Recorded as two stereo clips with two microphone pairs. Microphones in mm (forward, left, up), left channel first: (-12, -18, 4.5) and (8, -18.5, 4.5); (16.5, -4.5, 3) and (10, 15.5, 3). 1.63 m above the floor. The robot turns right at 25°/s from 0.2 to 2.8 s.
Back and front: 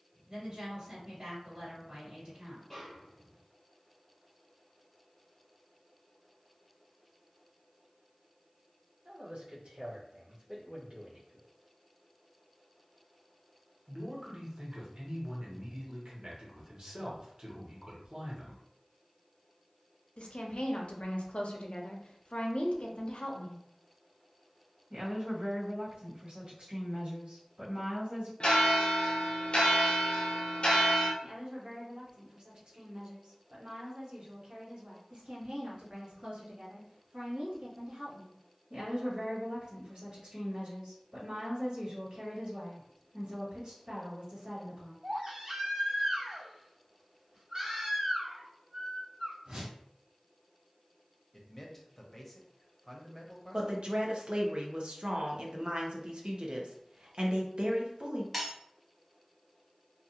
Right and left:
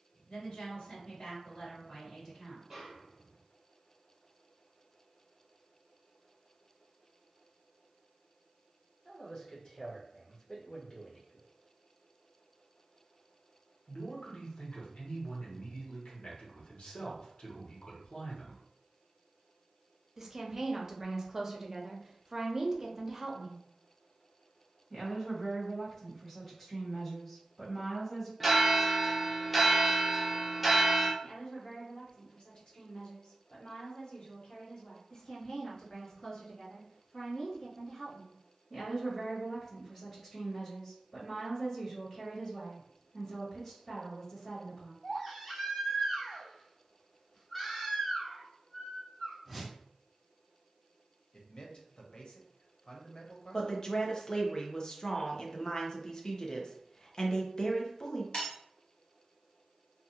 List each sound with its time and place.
0.3 s a woman speaking: 50° right, 1.5 m; by 2.6 s 5° left, 1.5 m
2.7 s a snare drum: 105° left, 1.4 m; by 3.4 s 110° left, 1.4 m
9.1 s a man speaking: 10° right, 1.3 m
13.9 s a man speaking: 55° right, 1.1 m
20.2 s a woman speaking: 175° left, 0.6 m
24.9 s a woman speaking: 10° left, 1.6 m
28.4 s a bell: 165° right, 0.7 m
31.2 s a woman speaking: 40° right, 1.2 m
35.1 s a woman speaking: 15° right, 1.4 m
38.7 s a woman speaking: 20° left, 1.3 m
45.0 s a baby crying: 10° left, 1.4 m
49.5 s a whoosh: 20° left, 1.4 m
51.3 s a man speaking: 105° right, 0.8 m
53.5 s a woman speaking: 20° right, 0.6 m
58.3 s breaking glass: 85° right, 1.1 m